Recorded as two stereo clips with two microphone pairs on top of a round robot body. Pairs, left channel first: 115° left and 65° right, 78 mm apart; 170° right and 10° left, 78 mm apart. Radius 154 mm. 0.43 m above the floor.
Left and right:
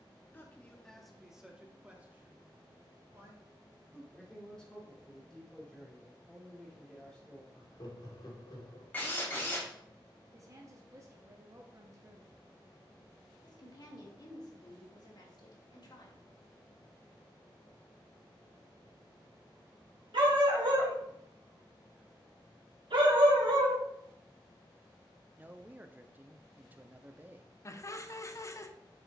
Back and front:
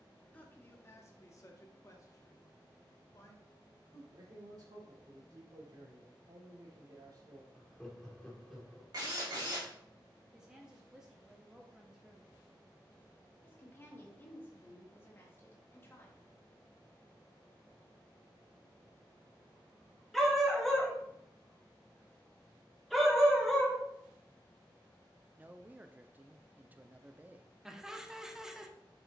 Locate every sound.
0.3 s a man speaking: 140° left, 1.1 m; by 4.0 s 125° right, 3 m
4.1 s a man speaking: 30° left, 2.5 m
7.5 s laughter: 105° left, 2.5 m
8.9 s a drill: 45° left, 2.5 m
10.3 s a woman speaking: 70° right, 1.2 m
13.4 s a woman speaking: 130° left, 2.5 m
20.1 s a dog barking: 80° right, 2 m
25.4 s a man speaking: 30° right, 0.8 m
27.6 s laughter: 90° left, 1.1 m